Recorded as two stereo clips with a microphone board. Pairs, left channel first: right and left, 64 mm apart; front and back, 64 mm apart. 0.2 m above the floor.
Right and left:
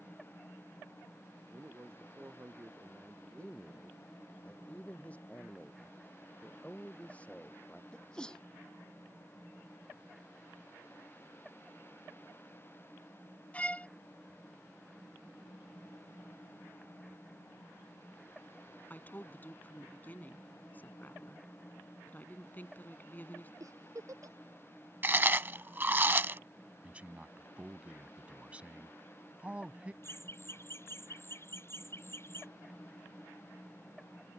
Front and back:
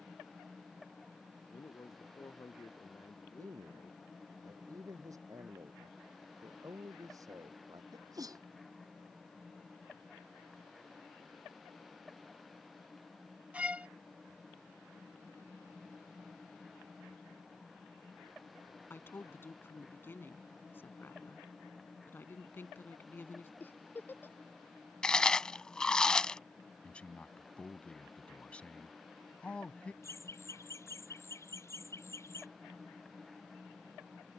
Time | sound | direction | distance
1.5 | a man speaking | 40° left | ?
3.4 | a man speaking | 155° right | ?
7.9 | a sneeze | 165° right | ?
13.5 | a violin | 130° right | ?
18.9 | a woman speaking | 40° right | ?
23.6 | a giggle | 60° left | ?
25.0 | chewing | 65° left | ?
26.8 | a man speaking | 45° left | ?
30.0 | laughter | 40° right | ?